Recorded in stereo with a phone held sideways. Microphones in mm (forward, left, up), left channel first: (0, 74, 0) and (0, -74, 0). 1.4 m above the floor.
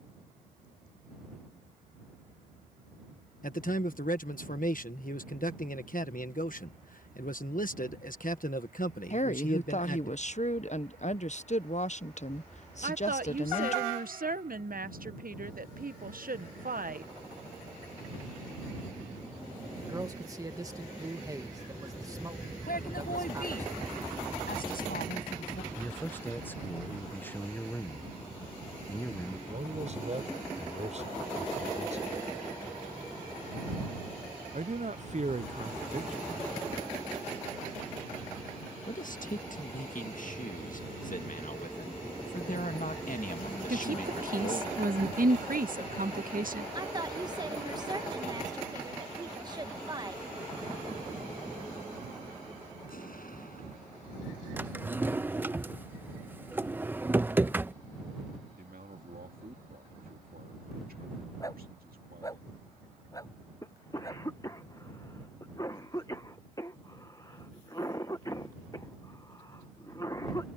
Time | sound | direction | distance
3.4 | a man speaking | 70° left (ahead or behind) | ?
9.1 | a woman speaking | 50° left (ahead or behind) | ?
12.8 | a woman speaking | 75° right (ahead or behind) | ?
19.8 | a man speaking | 25° right (ahead or behind) | ?
22.7 | a woman speaking | 80° left | ?
25.7 | a man speaking | 15° left (ahead or behind) | ?
29.5 | a man speaking | 50° right (ahead or behind) | ?
34.5 | a man speaking | 55° right (ahead or behind) | ?
38.9 | a man speaking | 65° left (ahead or behind) | ?
43.7 | a woman speaking | 70° right (ahead or behind) | ?
46.7 | a woman speaking | 30° right (ahead or behind) | ?
52.9 | an explosion | 75° left (ahead or behind) | ?
54.6 | a drawer | 15° right (ahead or behind) | ?
58.6 | a man speaking | 85° right | ?
61.4 | a dog barking | 25° left (ahead or behind) | ?
63.6 | a cough | 25° left (ahead or behind) | ?